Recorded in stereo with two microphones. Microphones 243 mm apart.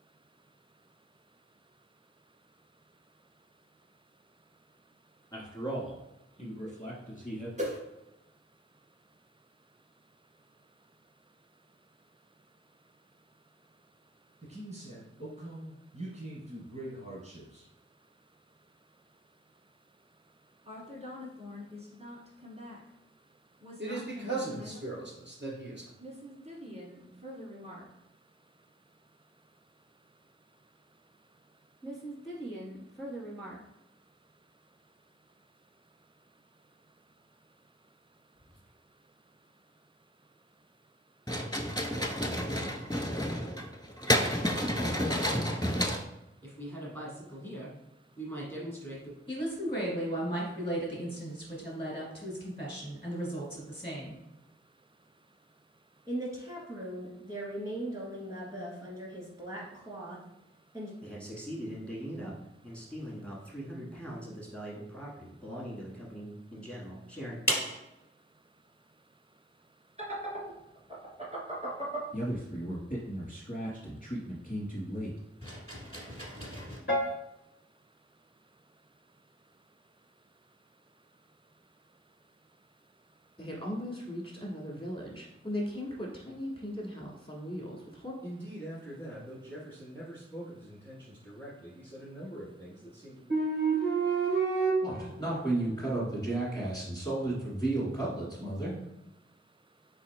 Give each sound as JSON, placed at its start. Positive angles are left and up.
{"t": 5.3, "sound": "a man speaking", "side_deg": 15, "distance_m": 1.1}
{"t": 7.6, "sound": "a whoosh", "side_deg": -30, "distance_m": 1.8}
{"t": 14.4, "sound": "a man speaking", "side_deg": -30, "distance_m": 1.4}
{"t": 20.6, "sound": "a woman speaking", "side_deg": -25, "distance_m": 1.2}
{"t": 23.8, "sound": "a man speaking", "side_deg": -45, "distance_m": 2.5}
{"t": 26.0, "sound": "a woman speaking", "side_deg": -25, "distance_m": 1.6}
{"t": 31.8, "sound": "a woman speaking", "side_deg": 0, "distance_m": 1.8}
{"t": 38.3, "sound": "whispering", "side_deg": 0, "distance_m": 1.3}
{"t": 41.3, "sound": "a rattle", "side_deg": 15, "distance_m": 0.5}
{"t": 46.4, "sound": "a woman speaking", "side_deg": 10, "distance_m": 1.5}
{"t": 49.3, "sound": "a woman speaking", "side_deg": 20, "distance_m": 1.6}
{"t": 56.1, "sound": "a woman speaking", "side_deg": -15, "distance_m": 1.8}
{"t": 61.0, "sound": "a man speaking", "side_deg": 5, "distance_m": 1.1}
{"t": 67.5, "sound": "a clap", "side_deg": 30, "distance_m": 2.0}
{"t": 70.0, "sound": "laughter", "side_deg": -25, "distance_m": 2.0}
{"t": 72.1, "sound": "a man speaking", "side_deg": 35, "distance_m": 1.8}
{"t": 75.4, "sound": "a rattle", "side_deg": 20, "distance_m": 1.3}
{"t": 76.9, "sound": "a piano", "side_deg": 50, "distance_m": 0.5}
{"t": 83.4, "sound": "a woman speaking", "side_deg": 20, "distance_m": 1.1}
{"t": 88.2, "sound": "a man speaking", "side_deg": 5, "distance_m": 1.9}
{"t": 93.3, "sound": "a flute", "side_deg": -45, "distance_m": 2.5}
{"t": 94.8, "sound": "a man speaking", "side_deg": 15, "distance_m": 1.6}